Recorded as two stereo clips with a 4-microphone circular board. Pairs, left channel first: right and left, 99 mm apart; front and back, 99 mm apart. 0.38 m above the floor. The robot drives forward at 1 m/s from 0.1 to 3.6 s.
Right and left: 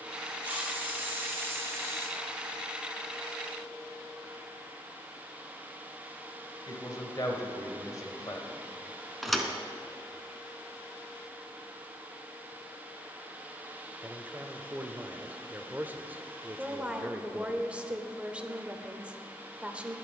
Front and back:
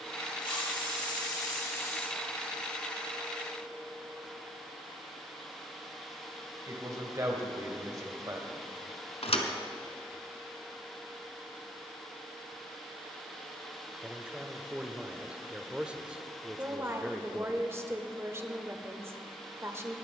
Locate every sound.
0.4 s a hiss: 20° left, 3 m; by 2.2 s 55° left, 1.6 m
6.7 s a man speaking: 135° right, 1.8 m
9.2 s a thud: straight ahead, 1.2 m
14.0 s a man speaking: 120° left, 0.8 m
16.6 s a woman speaking: 155° left, 1.0 m